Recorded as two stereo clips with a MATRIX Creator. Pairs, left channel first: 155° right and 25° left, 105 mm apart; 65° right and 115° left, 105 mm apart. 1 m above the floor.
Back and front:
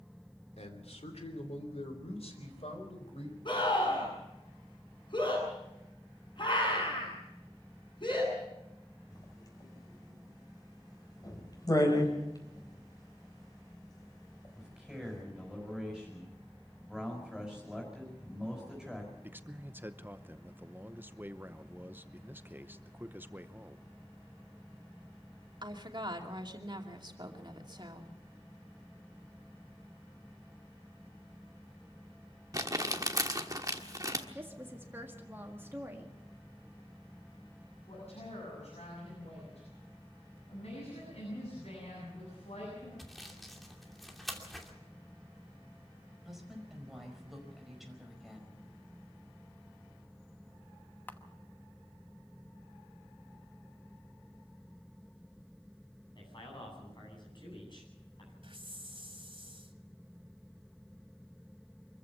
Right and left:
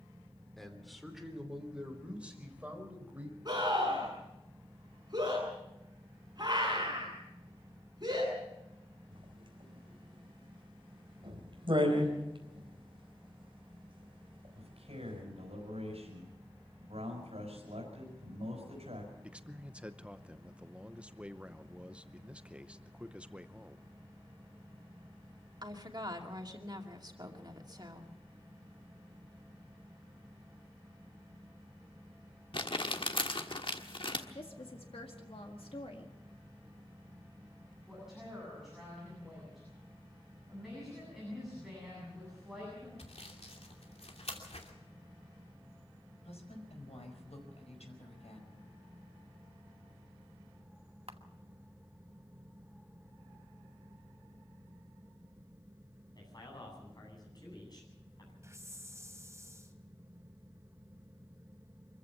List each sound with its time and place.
0.6 s a man speaking: 155° right, 3 m; by 3.4 s 175° right, 5 m
3.5 s a scream: 165° left, 7.5 m
9.1 s writing: 150° left, 4.5 m
14.6 s a man speaking: 110° left, 5 m
19.2 s a man speaking: 50° left, 0.8 m
25.6 s a woman speaking: 65° left, 2.5 m
32.5 s crumpling: 35° right, 1.4 m
34.4 s a woman speaking: 45° right, 1.9 m
37.9 s a woman speaking: 160° right, 8 m
43.0 s sawing: 70° right, 2.5 m
46.2 s a woman speaking: 65° right, 5 m
51.1 s a camera shutter: 130° left, 1.1 m
56.1 s a man speaking: 115° right, 10 m
58.4 s a hiss: 50° left, 2 m